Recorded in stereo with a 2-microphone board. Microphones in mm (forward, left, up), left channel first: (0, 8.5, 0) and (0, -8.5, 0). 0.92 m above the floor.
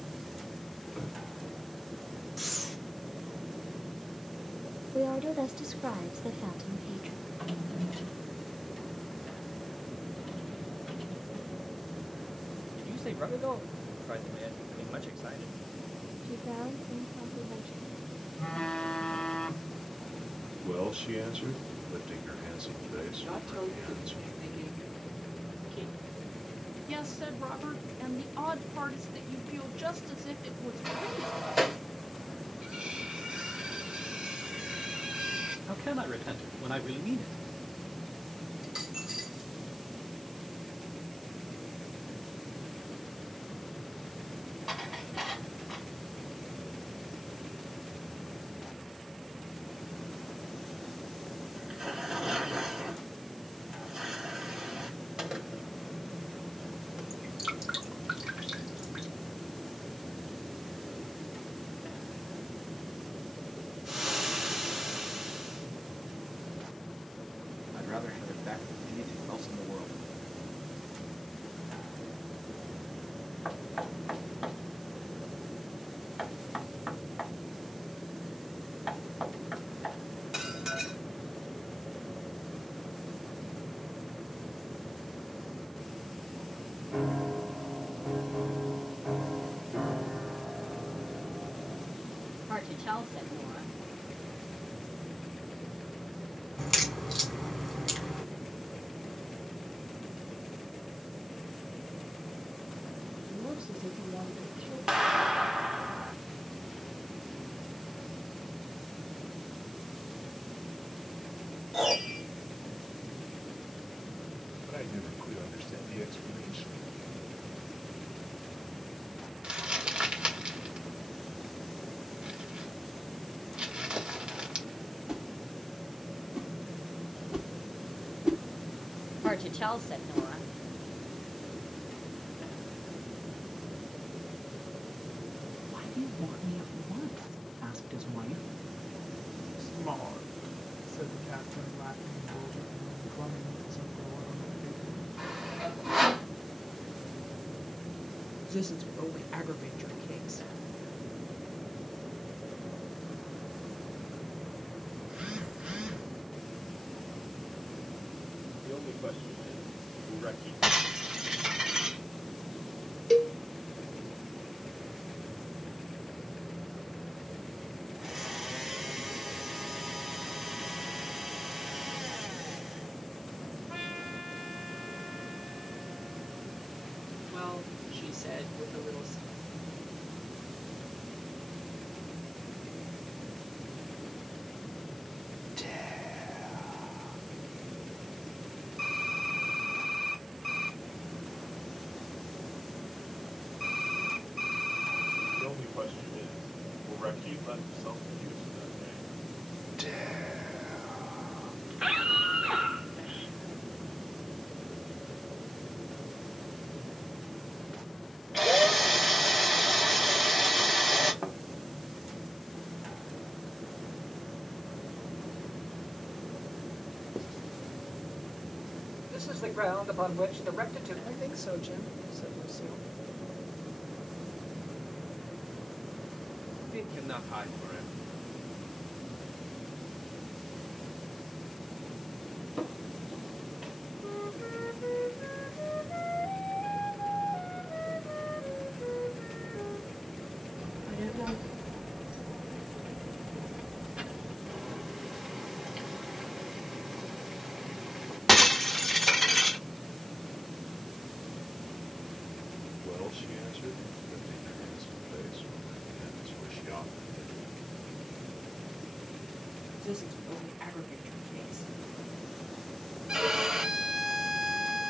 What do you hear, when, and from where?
0.7 s a cupboard door: 15° left (ahead or behind), 1.7 m
2.4 s breathing: 5° left (ahead or behind), 0.5 m
4.9 s a woman speaking: 30° right (ahead or behind), 1.2 m
7.3 s a drawer: 15° left (ahead or behind), 2.5 m
12.8 s a man speaking: 40° right (ahead or behind), 0.6 m
16.2 s a woman speaking: 60° right (ahead or behind), 1.1 m
18.4 s a phone buzzing: 45° left (ahead or behind), 0.6 m
20.6 s a man speaking: 55° right (ahead or behind), 1.4 m
23.2 s a woman speaking: 15° right (ahead or behind), 3 m
26.9 s a woman speaking: 15° right (ahead or behind), 1.0 m
30.8 s a sliding door: centre (ahead or behind), 2 m
32.6 s cutlery clinking: 60° right (ahead or behind), 1.6 m
35.7 s a man speaking: 25° right (ahead or behind), 0.7 m
38.6 s a dropped coin: 35° right (ahead or behind), 1.9 m
44.7 s dishes clattering: 5° left (ahead or behind), 2.5 m
51.5 s tearing paper: 30° right (ahead or behind), 2 m
55.2 s a gunshot: 30° right (ahead or behind), 1.6 m
57.1 s dripping: 30° right (ahead or behind), 3 m
63.9 s frying: 15° right (ahead or behind), 1.8 m
67.7 s a man speaking: 45° right (ahead or behind), 1.3 m
73.5 s knocking: 10° right (ahead or behind), 1.2 m
80.3 s dishes clattering: 20° right (ahead or behind), 1.7 m
86.9 s a piano: 20° right (ahead or behind), 3 m
92.5 s a woman speaking: 45° right (ahead or behind), 0.9 m
96.6 s a crack: 10° left (ahead or behind), 2.0 m
103.3 s a woman speaking: 65° right (ahead or behind), 1.5 m
104.9 s a clap: 30° right (ahead or behind), 1.6 m
111.7 s a piano: 15° right (ahead or behind), 2.5 m
114.7 s a man speaking: 5° left (ahead or behind), 1.0 m
119.4 s crumpling: 60° right (ahead or behind), 1.6 m
125.1 s a whoosh: 45° right (ahead or behind), 1.2 m
129.2 s a woman speaking: 35° left (ahead or behind), 0.6 m
135.7 s a woman speaking: 45° right (ahead or behind), 1.0 m
139.6 s a woman speaking: 10° left (ahead or behind), 1.9 m
145.2 s sawing: 10° right (ahead or behind), 3 m
148.5 s a woman speaking: 15° left (ahead or behind), 0.9 m
155.0 s a phone buzzing: 70° right (ahead or behind), 1.4 m
158.6 s a man speaking: 10° left (ahead or behind), 3 m
160.6 s breaking glass: 30° right (ahead or behind), 3 m
163.1 s a cowbell: 20° left (ahead or behind), 0.7 m
167.9 s a blender: 10° right (ahead or behind), 1.3 m
173.7 s a trumpet: 10° right (ahead or behind), 2.5 m
177.3 s a woman speaking: 20° right (ahead or behind), 2.0 m
185.6 s whispering: 20° left (ahead or behind), 1.4 m
188.8 s typing on a keyboard: centre (ahead or behind), 2 m
195.4 s a man speaking: 35° right (ahead or behind), 2.5 m
199.8 s whispering: 45° right (ahead or behind), 0.9 m
201.7 s a scream: 45° right (ahead or behind), 1.3 m
208.3 s a drill: 5° left (ahead or behind), 2.5 m
211.2 s a thud: 75° right (ahead or behind), 1.0 m
217.2 s writing: 5° right (ahead or behind), 1.0 m
219.1 s a man speaking: 25° right (ahead or behind), 3.5 m
221.1 s a woman speaking: 5° left (ahead or behind), 1.1 m
226.7 s a man speaking: 50° right (ahead or behind), 1.2 m
232.6 s footsteps: 5° left (ahead or behind), 1.6 m; by 233.7 s 25° right (ahead or behind), 1.2 m
234.0 s a flute: 60° left (ahead or behind), 0.5 m
240.6 s a child speaking: 65° right (ahead or behind), 0.9 m
244.4 s boiling: 10° right (ahead or behind), 1.8 m
248.3 s breaking glass: 5° left (ahead or behind), 0.6 m
252.8 s a man speaking: 15° left (ahead or behind), 1.5 m
259.8 s a woman speaking: 40° right (ahead or behind), 2 m
263.1 s a violin: 35° right (ahead or behind), 0.8 m